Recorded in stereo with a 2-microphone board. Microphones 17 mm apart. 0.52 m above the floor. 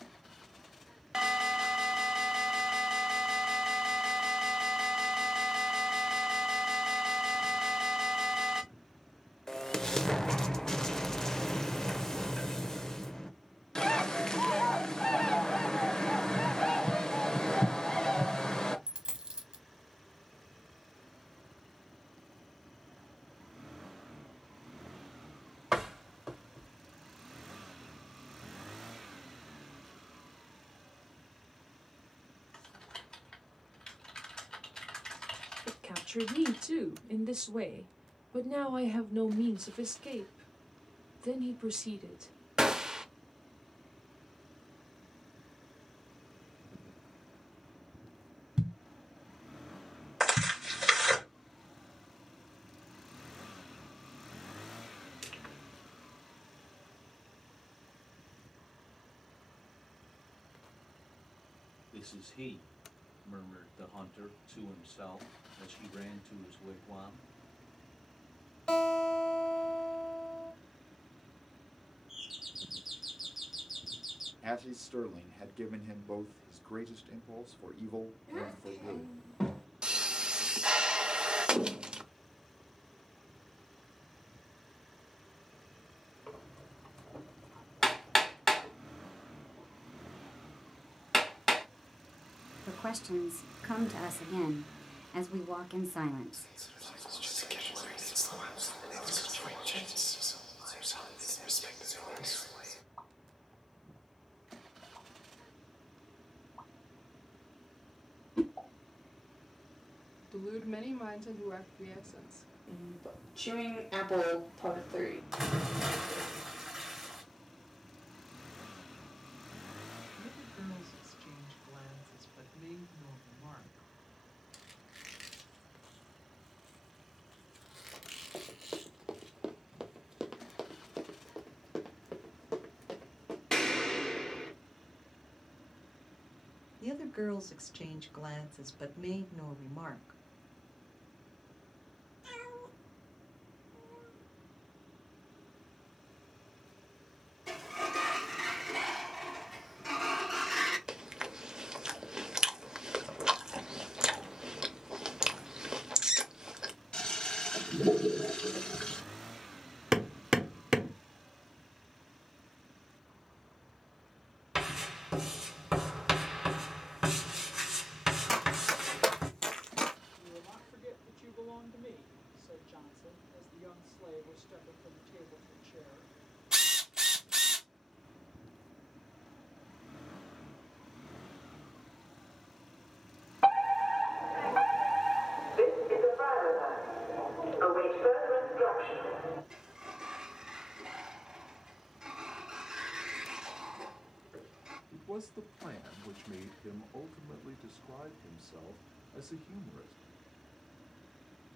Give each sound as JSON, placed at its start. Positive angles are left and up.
{"t": 1.1, "sound": "an alarm", "side_deg": -30, "distance_m": 0.9}
{"t": 9.5, "sound": "an explosion", "side_deg": 35, "distance_m": 0.6}
{"t": 13.8, "sound": "a bird", "side_deg": 50, "distance_m": 0.6}
{"t": 18.9, "sound": "a dropped coin", "side_deg": -65, "distance_m": 1.0}
{"t": 25.7, "sound": "a door slam", "side_deg": -30, "distance_m": 1.7}
{"t": 32.5, "sound": "typing on a keyboard", "side_deg": 50, "distance_m": 1.2}
{"t": 35.7, "sound": "a woman speaking", "side_deg": -55, "distance_m": 1.0}
{"t": 42.6, "sound": "a gunshot", "side_deg": -40, "distance_m": 0.6}
{"t": 48.6, "sound": "a thud", "side_deg": -45, "distance_m": 1.4}
{"t": 50.2, "sound": "tearing paper", "side_deg": -10, "distance_m": 2.5}
{"t": 55.2, "sound": "crushing", "side_deg": 5, "distance_m": 2.5}
{"t": 61.9, "sound": "a man speaking", "side_deg": 35, "distance_m": 1.3}
{"t": 68.7, "sound": "a guitar", "side_deg": 75, "distance_m": 1.3}
{"t": 72.1, "sound": "a doorbell", "side_deg": -25, "distance_m": 2.0}
{"t": 74.4, "sound": "a man speaking", "side_deg": -15, "distance_m": 1.0}
{"t": 78.3, "sound": "a child speaking", "side_deg": 35, "distance_m": 1.0}
{"t": 79.8, "sound": "a pop", "side_deg": -80, "distance_m": 0.5}
{"t": 86.3, "sound": "breathing", "side_deg": 45, "distance_m": 2.0}
{"t": 87.8, "sound": "hammering", "side_deg": 15, "distance_m": 2.0}
{"t": 92.7, "sound": "a woman speaking", "side_deg": -5, "distance_m": 0.8}
{"t": 96.3, "sound": "whispering", "side_deg": 35, "distance_m": 1.3}
{"t": 103.0, "sound": "a pop", "side_deg": 55, "distance_m": 1.1}
{"t": 108.4, "sound": "a whoosh", "side_deg": 30, "distance_m": 1.6}
{"t": 110.3, "sound": "a woman speaking", "side_deg": 40, "distance_m": 1.0}
{"t": 112.7, "sound": "chewing", "side_deg": 15, "distance_m": 0.5}
{"t": 115.3, "sound": "a splash", "side_deg": -20, "distance_m": 1.6}
{"t": 120.2, "sound": "a woman speaking", "side_deg": 5, "distance_m": 1.7}
{"t": 124.5, "sound": "a squeak", "side_deg": -5, "distance_m": 1.0}
{"t": 128.3, "sound": "running footsteps", "side_deg": -45, "distance_m": 1.1}
{"t": 133.5, "sound": "an explosion", "side_deg": 45, "distance_m": 1.6}
{"t": 136.8, "sound": "a woman speaking", "side_deg": 35, "distance_m": 1.3}
{"t": 142.2, "sound": "a cat meowing", "side_deg": -30, "distance_m": 2.5}
{"t": 147.5, "sound": "a sliding door", "side_deg": 0, "distance_m": 0.8}
{"t": 150.9, "sound": "chewing", "side_deg": -45, "distance_m": 0.6}
{"t": 156.9, "sound": "a toilet flushing", "side_deg": 80, "distance_m": 1.4}
{"t": 159.9, "sound": "hammering", "side_deg": -45, "distance_m": 0.9}
{"t": 164.6, "sound": "writing", "side_deg": -30, "distance_m": 2.5}
{"t": 168.3, "sound": "running footsteps", "side_deg": 0, "distance_m": 1.9}
{"t": 170.2, "sound": "a woman speaking", "side_deg": -25, "distance_m": 1.8}
{"t": 176.5, "sound": "a drill", "side_deg": -35, "distance_m": 1.0}
{"t": 183.4, "sound": "a fire alarm", "side_deg": 15, "distance_m": 1.7}
{"t": 189.5, "sound": "a sliding door", "side_deg": -45, "distance_m": 0.6}
{"t": 194.9, "sound": "a man speaking", "side_deg": -35, "distance_m": 0.9}